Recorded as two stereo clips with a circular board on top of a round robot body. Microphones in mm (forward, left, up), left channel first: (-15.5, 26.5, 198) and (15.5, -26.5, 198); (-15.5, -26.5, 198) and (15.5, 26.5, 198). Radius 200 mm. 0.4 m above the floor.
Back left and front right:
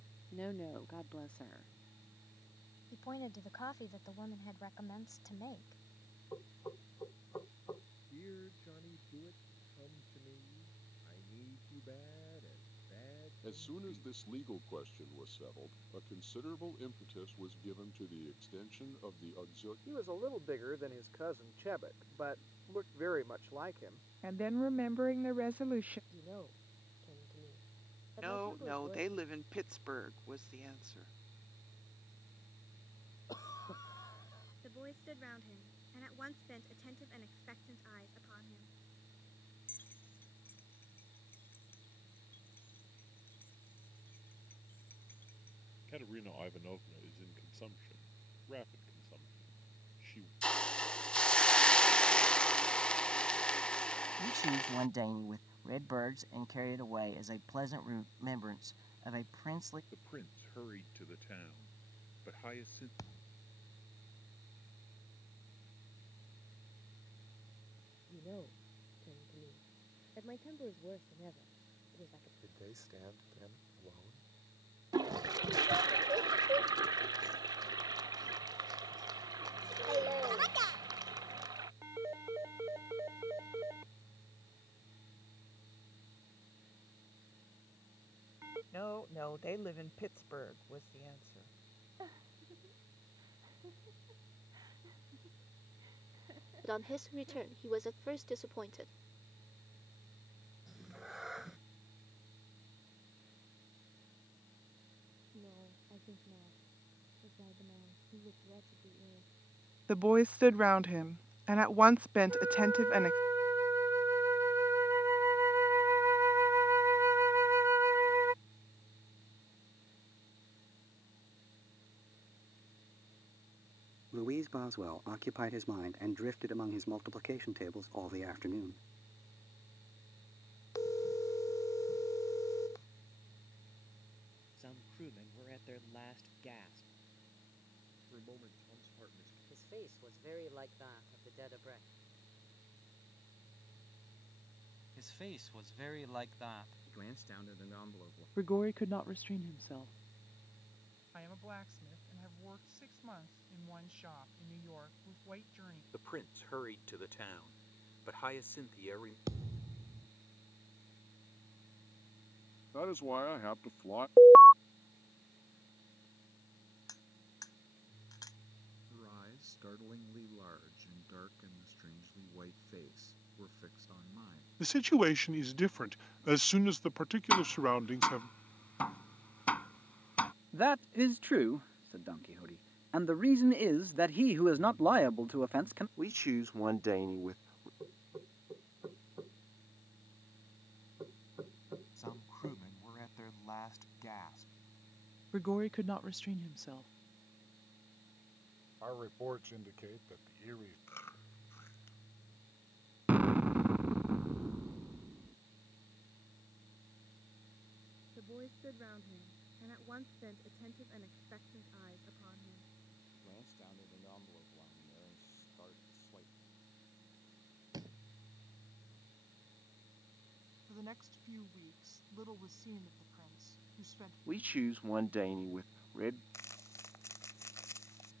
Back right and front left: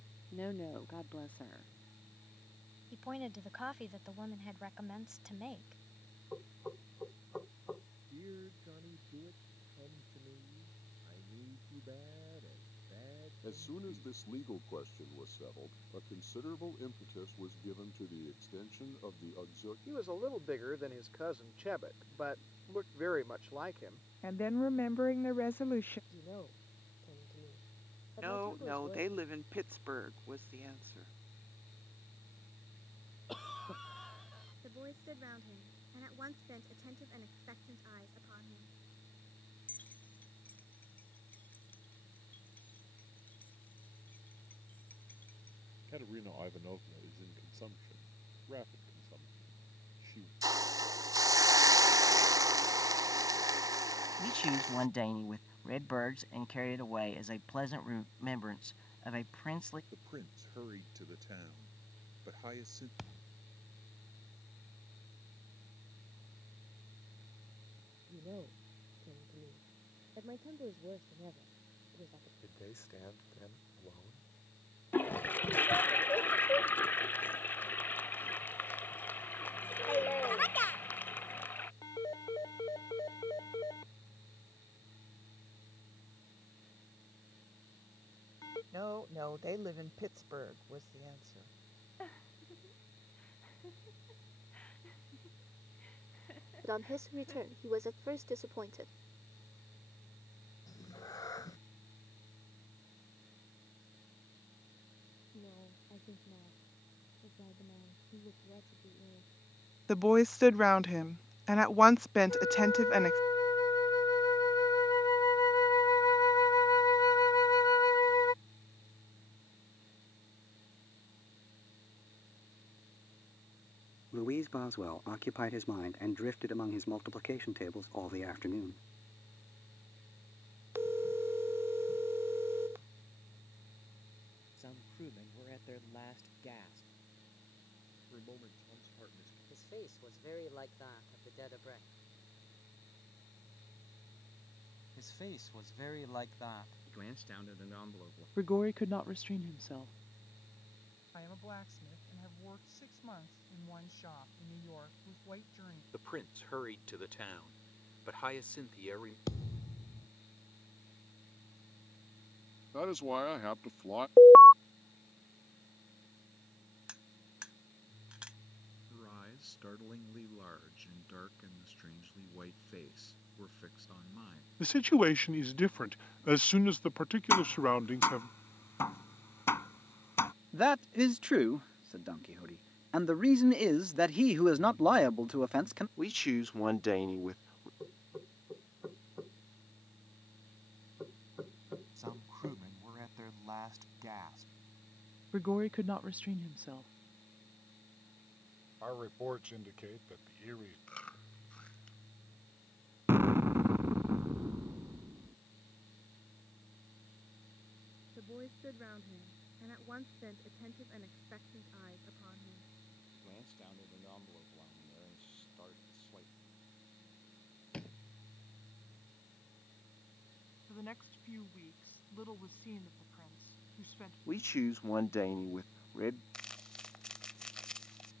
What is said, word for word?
No, no, God bless her. He pointed to the coffee that the woman had recommenced to make. Dear Johnny Jewett, come to me. I need you bad as bad. As soon as this legal question was settled, a considerable impetus was given to the extension of the auxiliary. He was a little bigger than his cousin Chebec, but looked very much like him. And then remembering the resolution. No, come to me. No, no, they live in Pittsburgh, was the answer. The boys stood round him, and at once bent attentive and expectant eyes upon him. Katerina Ivanovna is in consumption, rapid consumption. She... We choose one dainty with red birds and carry it away as a pleasant remembrance of a princely... The prince hurried to the town, but Hyacinth... You know, came to me, that my temper is worse than ever. It is like a... Did they stand then alone? No, no, they live in Pittsburgh, was the answer. But on his return, he was at first disappointed. No, I think not, replied the man, who looked wretchedly ill. The boys stood round him, and at once bent attentive and ex- Louise Boswell occupied his mind and drifted among his multiplication tables all the afternoon. Some crewmen were at their last gasp. For a moment, Tom's heart missed. His face was very like that of the dead Abray. His face was very like that. He glanced down at an envelope. Grigori could not restrain himself. I am a blacksmith and have worked six months in one shop in New York with white journey. The prince hurried to the town, but Hyacinthia rem- That is why I have to fly. Her eyes, startlingly large and dark in the strangely white face, were fixed on mine. The situation is different as soon as the particular surroundings have... That is true, said Don Quixote, and the reason is that he who is not liable to offense can... We choose one dainty with... Some crewmen were at their last gasp. Grigori could not restrain himself. Our reports indicate that the Erie... The boys stood round him, and at once bent attentive and expectant eyes upon him. Glanced down at an envelope lying there and started to swipe. For the next few weeks, little was seen of the prince, who spent... We choose one dainty with red...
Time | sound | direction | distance
0.3 | a woman speaking | 175° right | ?
2.9 | a woman speaking | 140° left | ?
6.3 | knocking | 160° left | ?
8.1 | a man speaking | 70° left | ?
13.4 | a man speaking | 155° right | ?
19.9 | a man speaking | 15° right | ?
24.2 | a woman speaking | 105° right | ?
26.1 | a woman speaking | 130° right | ?
28.2 | a woman speaking | 10° left | ?
33.3 | a cough | 150° left | ?
34.6 | a woman speaking | 35° left | ?
39.7 | keys jangling | 175° left | ?
45.9 | a man speaking | 30° left | ?
50.4 | a hiss | 45° left | ?
54.2 | a man speaking | 50° right | ?
59.9 | a man speaking | 60° left | ?
63.0 | a thud | 145° left | ?
68.1 | a woman speaking | 45° left | ?
72.4 | a man speaking | 80° right | ?
74.9 | a toilet flushing | 60° right | ?
81.8 | a phone ringing | 105° right | ?
88.7 | a woman speaking | 70° left | ?
92.0 | a giggle | 50° right | ?
96.6 | a woman speaking | 25° left | ?
100.7 | a cat meowing | 145° right | ?
105.3 | a woman speaking | 95° right | ?
109.9 | a woman speaking | 30° right | ?
112.3 | a flute | 105° right | ?
124.1 | a man speaking | 85° right | ?
130.8 | a phone ringing | 105° left | ?
134.6 | a man speaking | 160° right | ?
138.1 | a man speaking | 90° right | ?
139.5 | a man speaking | 100° right | ?
145.0 | a man speaking | 140° right | ?
146.9 | a man speaking | 170° left | ?
148.4 | a woman speaking | 175° left | ?
151.1 | a woman speaking | 135° right | ?
155.9 | a man speaking | 175° left | ?
159.3 | a thud | 90° right | ?
162.7 | a man speaking | 140° left | ?
164.2 | an alarm | 165° right | ?
166.9 | cutlery clinking | 135° left | ?
168.9 | a man speaking | 30° right | ?
174.6 | a man speaking | 160° right | ?
177.3 | tapping | 170° right | ?
180.5 | a man speaking | 10° right | ?
186.0 | a man speaking | 30° right | ?
187.8 | knocking | 20° right | ?
192.0 | a man speaking | 85° left | ?
195.3 | a woman speaking | 25° left | ?
198.8 | a man speaking | 15° right | ?
200.9 | chewing | 170° left | ?
203.1 | an explosion | 5° left | ?
208.2 | a woman speaking | 10° right | ?
213.1 | a man speaking | 160° left | ?
217.7 | a door slam | 45° right | ?
220.7 | a woman speaking | 60° right | ?
224.3 | a man speaking | 110° right | ?
226.3 | crumpling | 160° left | ?